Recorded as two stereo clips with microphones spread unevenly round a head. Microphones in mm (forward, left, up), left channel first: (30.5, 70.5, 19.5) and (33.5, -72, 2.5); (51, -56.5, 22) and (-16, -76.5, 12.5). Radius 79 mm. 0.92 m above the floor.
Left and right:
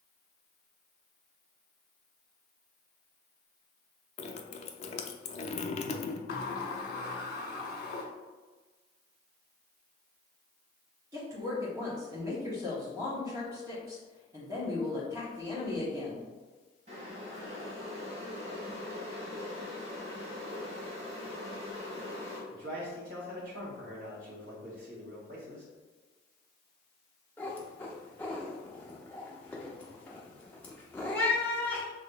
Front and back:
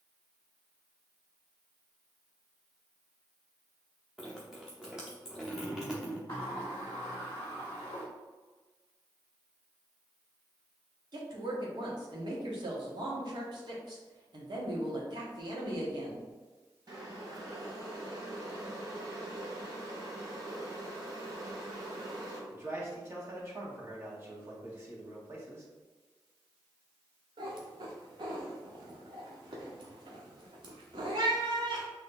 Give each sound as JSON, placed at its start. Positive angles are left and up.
{"t": 4.2, "sound": "dripping", "azimuth_deg": 105, "distance_m": 0.5}
{"t": 6.3, "sound": "a sliding door", "azimuth_deg": 85, "distance_m": 1.1}
{"t": 11.1, "sound": "a woman speaking", "azimuth_deg": -160, "distance_m": 1.5}
{"t": 16.9, "sound": "boiling", "azimuth_deg": -140, "distance_m": 1.5}
{"t": 22.5, "sound": "a man speaking", "azimuth_deg": -115, "distance_m": 1.9}
{"t": 27.4, "sound": "a cat meowing", "azimuth_deg": 165, "distance_m": 0.6}